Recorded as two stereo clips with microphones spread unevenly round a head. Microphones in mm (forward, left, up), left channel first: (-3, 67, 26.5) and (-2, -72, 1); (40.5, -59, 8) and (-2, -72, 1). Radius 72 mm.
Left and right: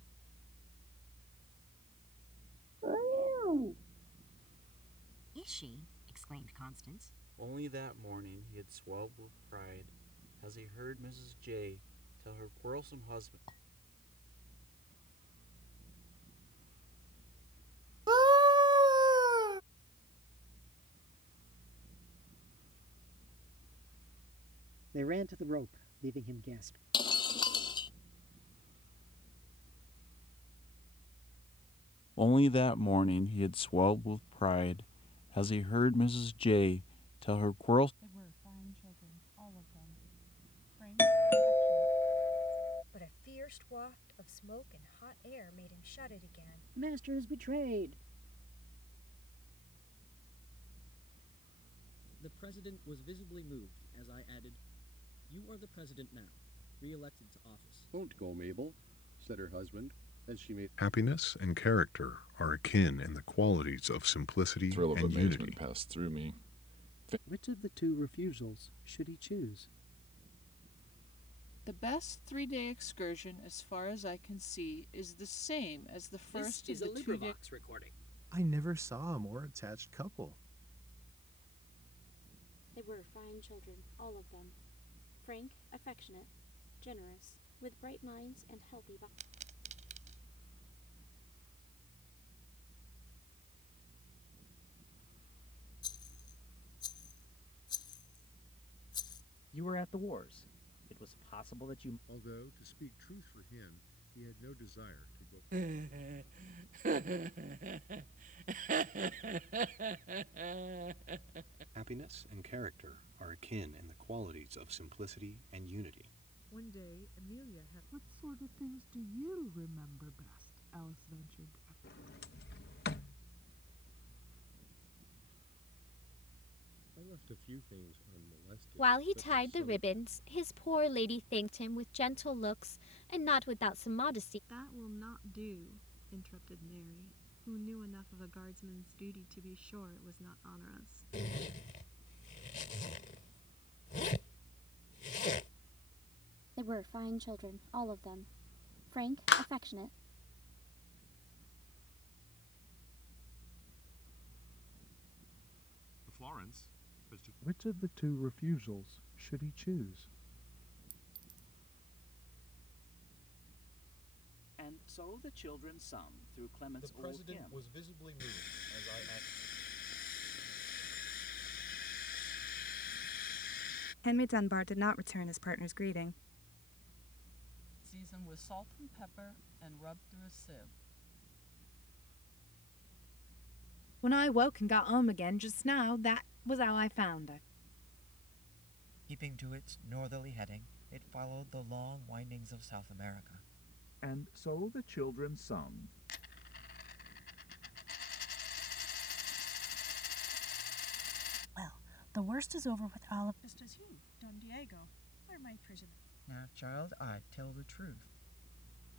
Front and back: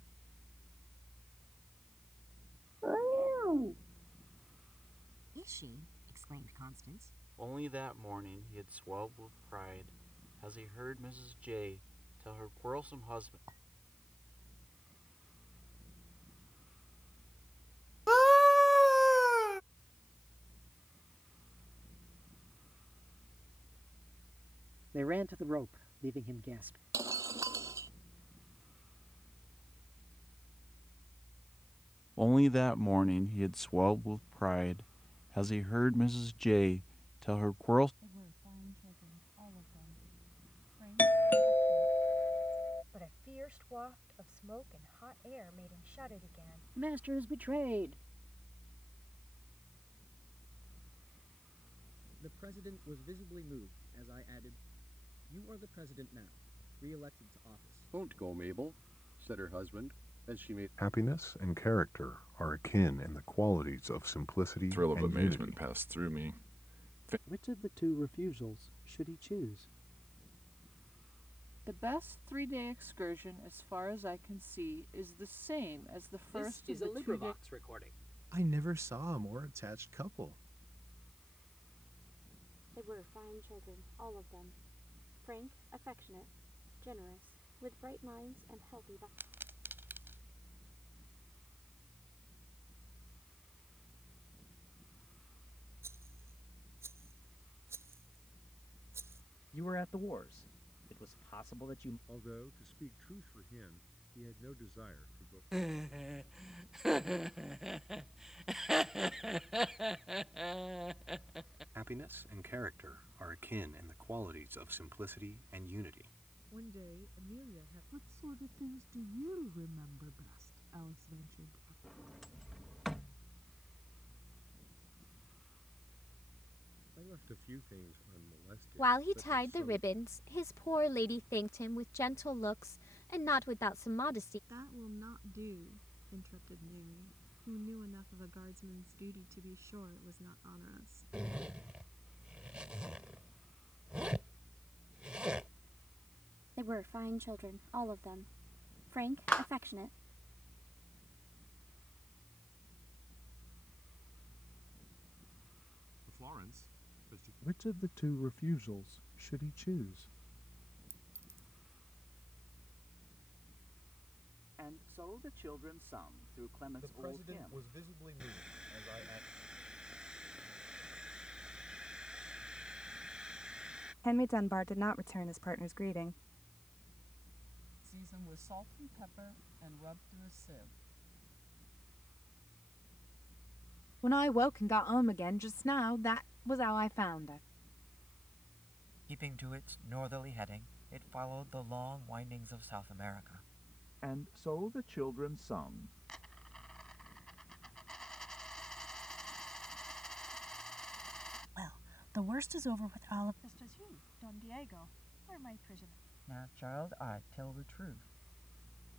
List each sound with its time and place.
2.8 s a cat meowing: 95° right; by 3.8 s 155° right
5.3 s a woman speaking: 175° right
7.4 s a man speaking: 105° right
13.5 s a clink: 145° left
18.1 s a scream: 85° right
24.9 s a man speaking: 120° right
26.9 s breaking glass: 145° left
32.2 s a man speaking: 110° left
38.0 s a woman speaking: 175° left
41.0 s a doorbell: 10° left
42.9 s a woman speaking: 115° left
46.8 s a man speaking: 115° right
52.2 s a man speaking: 145° left
57.9 s a man speaking: 120° right
60.8 s a man speaking: 85° left
64.7 s a man speaking: 135° right
67.3 s a man speaking: 85° left
71.7 s a woman speaking: 135° left
76.3 s a man speaking: 100° left
78.3 s a man speaking: 160° right
82.8 s a woman speaking: 125° left
89.2 s a pop: 130° right
95.8 s a rattle: 145° left
99.5 s a man speaking: 40° left
102.1 s a man speaking: 105° left
105.5 s laughter: 85° right
111.8 s a man speaking: 135° right
116.5 s a woman speaking: 155° left
117.9 s a woman speaking: 170° right
121.8 s a sliding door: 105° left
127.0 s a man speaking: 145° right
128.8 s a woman speaking: 40° left
134.5 s a woman speaking: 175° right
141.1 s a zipper: 115° left
146.6 s a woman speaking: 155° right
149.3 s a clap: 95° left
156.1 s a man speaking: 175° left
157.4 s a man speaking: 10° left
160.9 s a clink: 150° right
164.6 s a man speaking: 135° left
166.8 s a man speaking: 145° left
168.2 s sawing: 110° left
174.0 s a woman speaking: 85° left
177.8 s a woman speaking: 175° left
184.0 s a woman speaking: 50° left
189.1 s a man speaking: 120° right
194.0 s a man speaking: 105° left
196.1 s a dropped coin: 100° left
201.6 s a woman speaking: 160° right
203.4 s a woman speaking: 100° left
206.3 s a woman speaking: 95° left